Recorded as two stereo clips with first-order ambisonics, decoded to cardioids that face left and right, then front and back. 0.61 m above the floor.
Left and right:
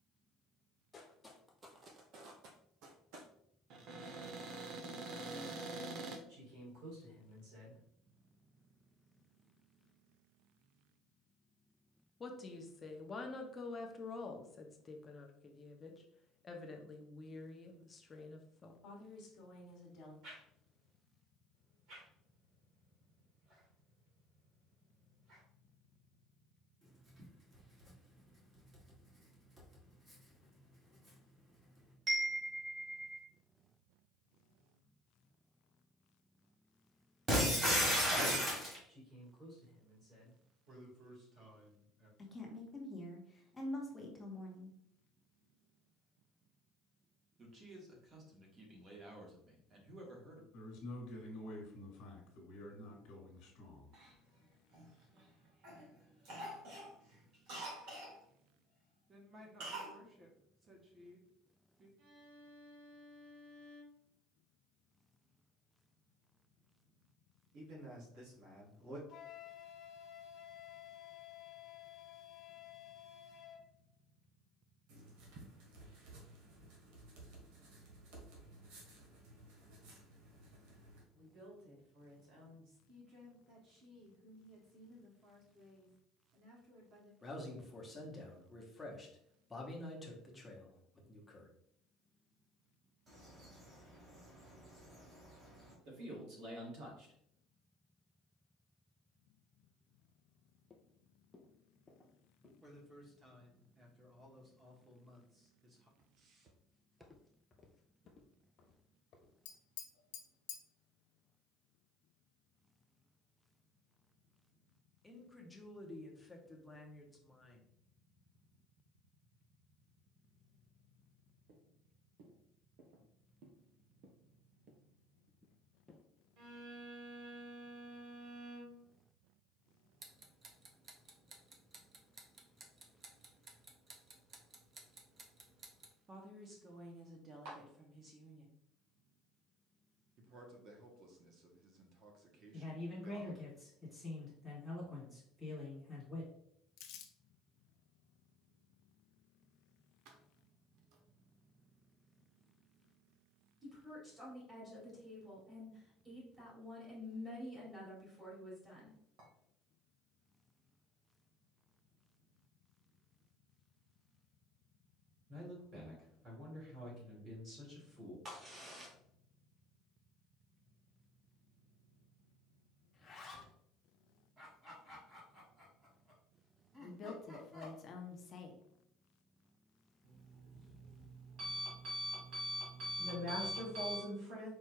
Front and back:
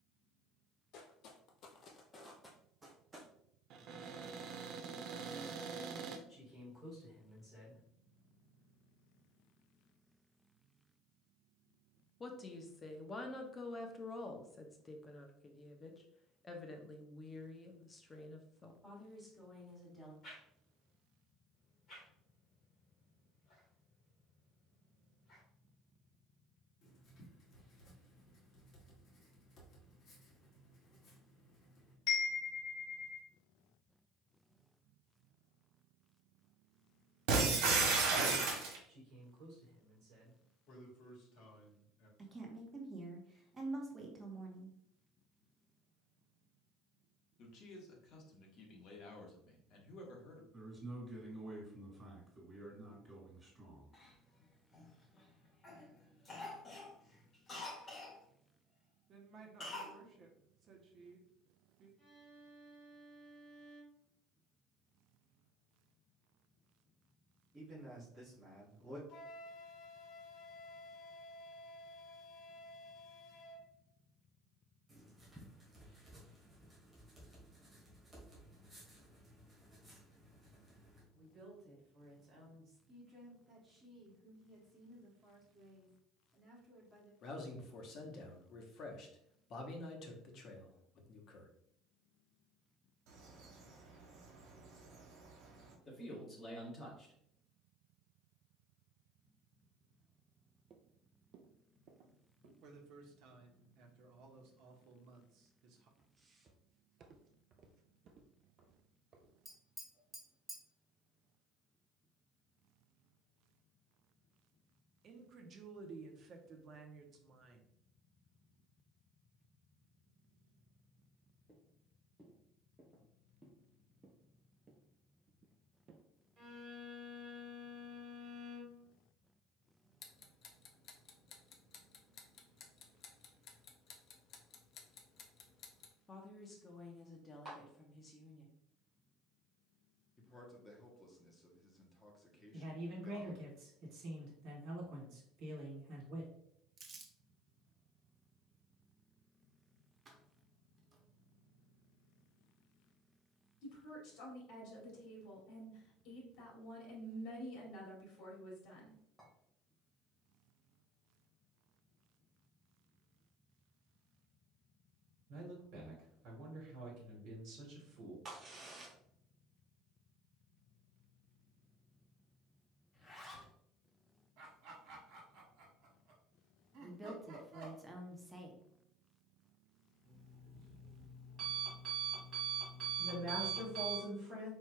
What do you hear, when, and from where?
0.9 s footsteps: 15° left, 1.0 m; by 3.3 s 105° right, 1.4 m
3.7 s a cupboard door: 135° right, 0.5 m
6.3 s a man speaking: 85° right, 2.5 m
12.2 s a woman speaking: 45° left, 0.5 m
18.8 s a woman speaking: 95° left, 1.3 m
20.2 s a whoosh: 60° right, 2.5 m
26.8 s writing: 35° right, 1.5 m
32.1 s a chime: 25° right, 0.9 m
37.3 s breaking glass: 160° right, 1.5 m
38.9 s a man speaking: 145° right, 2.5 m
40.7 s a man speaking: 40° right, 1.9 m
42.2 s a woman speaking: 155° left, 0.9 m
47.4 s a man speaking: 35° right, 1.2 m
50.5 s a man speaking: 115° left, 1.7 m
53.9 s a cough: 70° right, 1.9 m
59.1 s a woman speaking: 150° right, 0.9 m
62.0 s a violin: 90° right, 1.6 m
67.5 s a man speaking: 105° right, 2.5 m
69.1 s a flute: 35° left, 0.9 m
74.9 s writing: 100° right, 1.4 m
81.1 s a woman speaking: 125° right, 2 m
82.9 s a woman speaking: 115° right, 1.7 m
87.2 s a man speaking: 10° left, 0.9 m
93.1 s a bird: 155° right, 1.8 m
95.8 s a man speaking: 75° right, 1.6 m
100.7 s footsteps: 150° left, 0.7 m; by 102.5 s straight behind, 1.5 m
102.6 s a man speaking: 160° right, 1.0 m
106.0 s footsteps: 105° right, 0.8 m; by 109.3 s 130° left, 1.4 m
109.5 s tapping: 90° left, 1.2 m
115.0 s a woman speaking: 170° left, 0.7 m
121.5 s footsteps: 95° right, 2 m; by 126.1 s 150° left, 0.7 m
126.4 s a violin: 115° right, 1.2 m
130.0 s ticking: 35° right, 0.6 m
136.1 s a woman speaking: 55° right, 0.7 m
137.4 s a clap: 95° right, 1.8 m
140.2 s a man speaking: 70° right, 0.9 m
142.5 s a man speaking: 175° right, 2 m
146.8 s crumpling: 115° left, 0.7 m
150.1 s keys jangling: 110° right, 0.8 m
153.6 s a woman speaking: 20° right, 2 m
159.2 s a clink: 90° right, 1.8 m
165.3 s a man speaking: 145° right, 2.5 m
168.2 s a crack: 130° right, 1.0 m
172.9 s a zipper: 50° left, 0.9 m
174.4 s laughter: 165° right, 2 m
176.8 s a woman speaking: 105° left, 0.7 m
180.0 s an alarm clock: 125° right, 2 m
183.0 s a woman speaking: 115° right, 2 m